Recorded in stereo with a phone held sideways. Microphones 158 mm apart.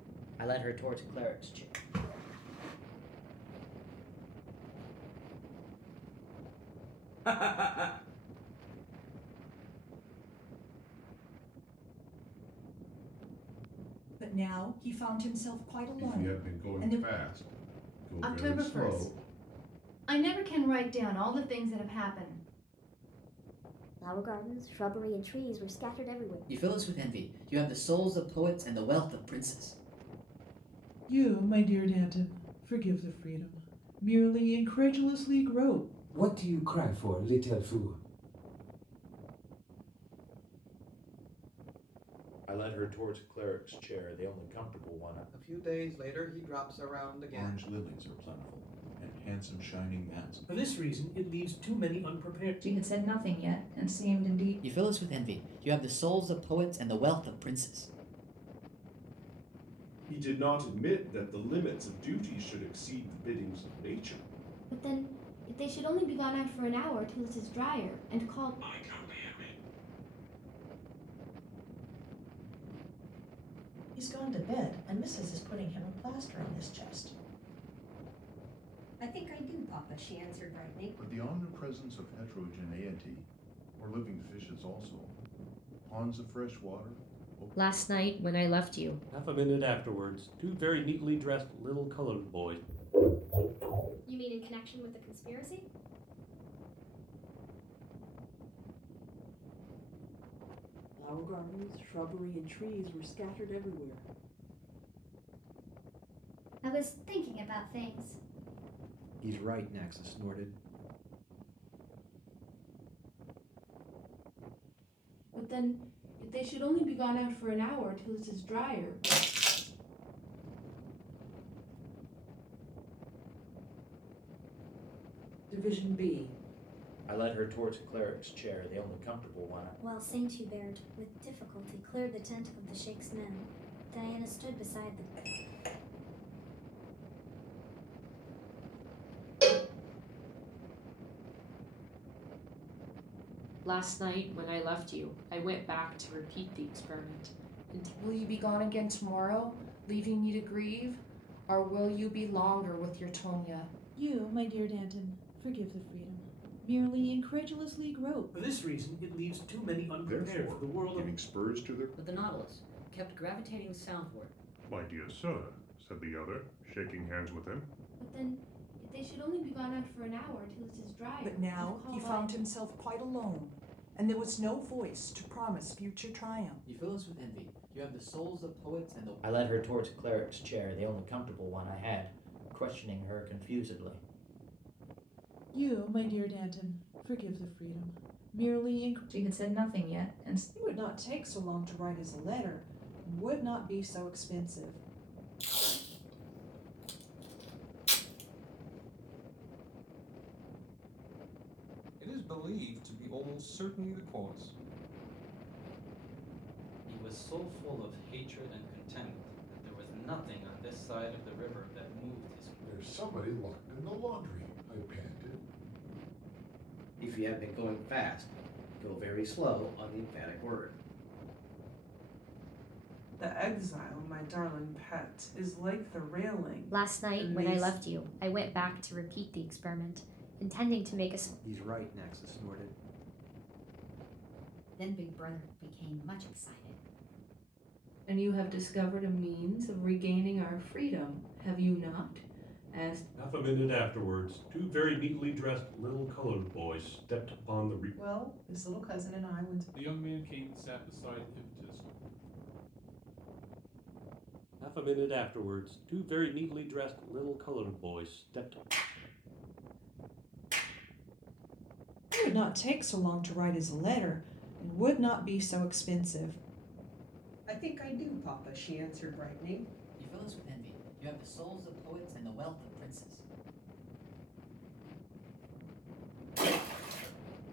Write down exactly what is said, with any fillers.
I led her towards a cleric's chair. But now he found himself quite alone. If he had been going and fast, go October very first. Slow. I never can write down all the things that have happened. Flower gardens, shrubbery, and trees were scattered everywhere. You fill us with envy. You have the souls of poets and the wealth of princes. You, my dear Danton, forgive the freedom. Merely incredulously grope. What do you cry for, little fool? I led her towards a cleric's chair, the only comfortable one. A few days later, he drops around again. Orange lilies are plentiful, and handsome shining mats. For this reason, it leaves too many unprepared. She had said nothing yet, and seemed indeed... You fill us with envy. You have the souls of poets and the wealth of princes. He did not admit that the limits of duty should exceed the biddings of nature. But then, if they should only be gone out for an hour till it is drier, and called... My company. He's gone to bed, and Missus is putting him a plaster on his chest. I think I do, Papa, she answered brightly. But the omnipresence of heterogeneity, or living fishes also, ponds of fresh water. Last night, when I left you. Half a minute afterwards, two very neatly dressed little colored boys. You mean in connection with the conspiracy? Flower gardens, shrubbery, and trees were scattered everywhere. I was thinking about things. He's right, Naxa snorted. But then, if they should only be gone out for an hour till it is drier. Division B. I led her towards a cleric's chair, the only comfortable one. While Saint Hubert, with difficulty, cleared the tent of the Sheikh's men, Diana stood beside them. Last night, when I left you, I went back to repeat the experiment. And will you be gone again tomorrow, leaving me to grieve? Or will you be longer with your Tonya? You, my dear Danton, forgive the freedom. Merely incredulously grope. For this reason, it leaves too many unprepared Therefore, for the world giving of... spurs to their... But the Nautilus kept gravitating southward. My dear sir, said the other, shaking hands with him. But then, if they should only be gone out for an hour till it is dry. But now he found by. himself quite alone, and there was no voice to promise future triumph. You fill us with envy. You have the souls of poets and the... I led her towards a cleric's chair, the only comfortable one I had, questioning her confusedly. You, my dear Danton, forgive the freedom. Merely inc- She had said nothing yet, and it would not take so long to write as a letter, and would not be so expensive. It is believed to be almost certainly the cause. He was so full of hatred and contempt that there was nothing on this side of the river that moved his... There's somebody locked in the laundry, I panted. If you have been going fast, go very slow on the emphatic word. The exile, my darling pet, is like the railing. Last night, when I left you, I went back to repeat the experiment, intending to make a... He's right, Naxa snorted. Then Big Brother became much excited. And you have discovered a means of regaining our freedom, have you not? As half a minute afterwards, two very neatly dressed little colored boys stepped upon the re- Well, this little cousin and I went to... The young man came and sat beside Hypnotist. Half a minute afterwards, two very neatly dressed little colored boys stepped up. It would not take so long to write as a letter, and would not be so expensive. I think I do, Papa, she answered brightening. You fill us with envy. You have the souls of poets and the wealth of princes.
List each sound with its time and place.
0.4 s a man speaking: 70° left (ahead or behind), 0.5 m; by 1.6 s 30° left (ahead or behind), 1.2 m
1.7 s a splash: 5° right (ahead or behind), 1.0 m
7.2 s laughter: 10° left (ahead or behind), 0.6 m
14.2 s a woman speaking: 80° left, 1.8 m
16.0 s a man speaking: 80° left, 2 m
18.2 s a woman speaking: 5° left (ahead or behind), 1.8 m
24.0 s a woman speaking: 20° left (ahead or behind), 0.6 m
26.5 s a man speaking: 75° right (ahead or behind), 0.9 m
31.1 s a woman speaking: 80° left, 0.6 m
36.1 s a man speaking: 35° left (ahead or behind), 1.3 m
42.5 s a man speaking: 55° left (ahead or behind), 0.9 m
45.3 s a man speaking: 5° right (ahead or behind), 2.0 m
47.3 s a man speaking: 50° left (ahead or behind), 1.2 m
50.5 s a man speaking: 75° left (ahead or behind), 1.9 m
52.6 s a woman speaking: 60° right (ahead or behind), 1.1 m
54.6 s a man speaking: 50° right (ahead or behind), 0.5 m
60.1 s a man speaking: 80° left, 1.5 m
64.7 s a woman speaking: 40° left (ahead or behind), 0.7 m
68.6 s whispering: 85° left, 1.8 m
74.0 s a woman speaking: 5° right (ahead or behind), 2 m
79.0 s a woman speaking: 75° left (ahead or behind), 2 m
81.0 s a man speaking: 5° left (ahead or behind), 1.1 m
87.6 s a woman speaking: 70° left (ahead or behind), 0.5 m
89.1 s a man speaking: 30° right (ahead or behind), 0.7 m
92.7 s scissors: 10° right (ahead or behind), 2 m
94.1 s a woman speaking: 35° left (ahead or behind), 1.4 m
101.0 s a woman speaking: 55° left (ahead or behind), 1.0 m
106.6 s a woman speaking: 55° right (ahead or behind), 1.3 m
109.2 s a man speaking: 60° right (ahead or behind), 0.6 m
115.4 s a woman speaking: 60° left (ahead or behind), 1.1 m
119.0 s crumpling: 5° right (ahead or behind), 0.8 m
125.5 s a woman speaking: 15° left (ahead or behind), 1.6 m
127.1 s a man speaking: 60° left (ahead or behind), 1.0 m
129.8 s a woman speaking: 25° right (ahead or behind), 1.6 m
135.2 s a sliding door: 70° left (ahead or behind), 0.5 m
139.4 s a cowbell: 10° right (ahead or behind), 2 m
143.7 s a woman speaking: 25° right (ahead or behind), 0.7 m
148.0 s a woman speaking: 70° left (ahead or behind), 0.8 m
154.0 s a woman speaking: 35° right (ahead or behind), 0.7 m
158.3 s a man speaking: 20° left (ahead or behind), 1.5 m
160.0 s a man speaking: 75° right (ahead or behind), 0.7 m
162.0 s a man speaking: 85° left, 1.0 m
164.7 s a man speaking: centre (ahead or behind), 0.5 m
168.0 s a woman speaking: centre (ahead or behind), 1.3 m
171.2 s a woman speaking: 15° right (ahead or behind), 0.8 m
176.7 s a man speaking: 20° right (ahead or behind), 1.4 m
179.2 s a man speaking: 50° right (ahead or behind), 0.8 m
185.5 s a woman speaking: 30° left (ahead or behind), 0.7 m
189.1 s a woman speaking: 30° right (ahead or behind), 1.7 m
190.6 s a woman speaking: 20° right (ahead or behind), 1.5 m
195.4 s tape being pulled: 40° left (ahead or behind), 0.7 m
202.0 s a man speaking: 20° right (ahead or behind), 0.9 m
206.9 s a man speaking: 5° left (ahead or behind), 1.8 m
212.7 s a man speaking: 10° right (ahead or behind), 2 m
217.0 s a man speaking: 65° left (ahead or behind), 1.3 m
223.2 s a woman speaking: centre (ahead or behind), 1.9 m
226.7 s a woman speaking: 15° right (ahead or behind), 0.6 m
231.4 s a man speaking: 20° right (ahead or behind), 0.7 m
234.8 s a woman speaking: 30° left (ahead or behind), 1.4 m
238.1 s a woman speaking: 70° right (ahead or behind), 1.3 m
243.2 s a man speaking: 65° left (ahead or behind), 1.8 m
248.0 s a woman speaking: 5° right (ahead or behind), 2 m
249.7 s a man speaking: 65° left (ahead or behind), 1.1 m
254.6 s a man speaking: 35° right (ahead or behind), 0.6 m
258.7 s a crack: 55° right (ahead or behind), 1.0 m
262.1 s a woman speaking: 45° left (ahead or behind), 0.7 m
267.5 s a woman speaking: 80° left, 1.7 m
270.0 s a man speaking: 5° right (ahead or behind), 2 m
276.4 s a splash: 70° right (ahead or behind), 1.7 m